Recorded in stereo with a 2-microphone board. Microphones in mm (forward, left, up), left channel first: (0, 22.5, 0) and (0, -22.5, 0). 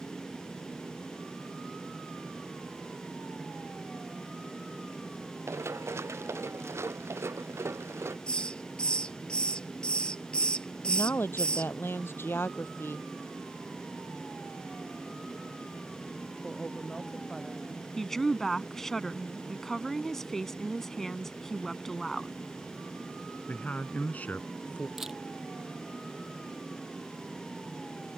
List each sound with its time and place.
5.5 s running footsteps: 85° right; by 8.2 s 80° right
8.3 s a hiss: 20° left (ahead or behind)
10.8 s a woman speaking: 60° left (ahead or behind)
16.4 s a woman speaking: 15° left (ahead or behind)
18.0 s a woman speaking: 10° left (ahead or behind)
23.5 s a man speaking: 35° left (ahead or behind)
25.0 s a camera shutter: 10° right (ahead or behind)